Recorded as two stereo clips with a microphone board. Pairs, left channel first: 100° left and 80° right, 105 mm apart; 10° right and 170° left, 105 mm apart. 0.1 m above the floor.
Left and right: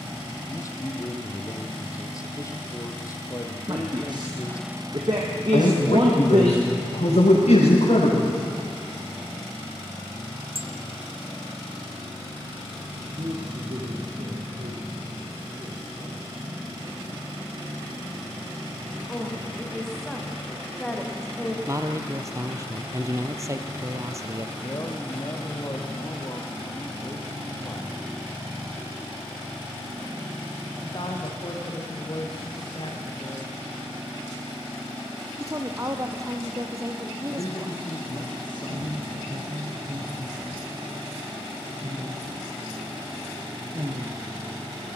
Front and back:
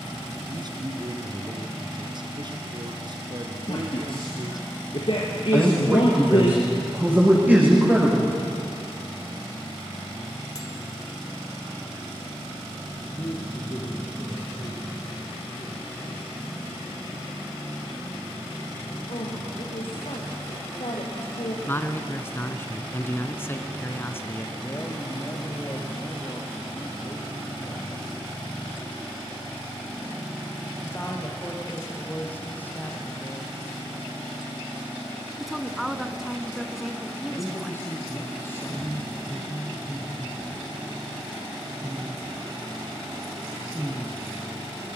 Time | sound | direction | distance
0.5 | a man speaking | 150° left | 2 m
3.7 | a man speaking | 35° right | 3 m
5.5 | a man speaking | 95° left | 9 m
10.6 | tapping | 65° right | 1.7 m
13.0 | a man speaking | 55° right | 3.5 m
19.1 | a woman speaking | 15° left | 4.5 m
21.7 | a man speaking | 60° right | 1.4 m
24.6 | a man speaking | 50° left | 3 m
30.8 | a woman speaking | 60° left | 5 m
35.4 | a woman speaking | 105° right | 1.2 m
37.3 | a man speaking | 55° left | 5.5 m
38.7 | a woman speaking | 115° right | 1.6 m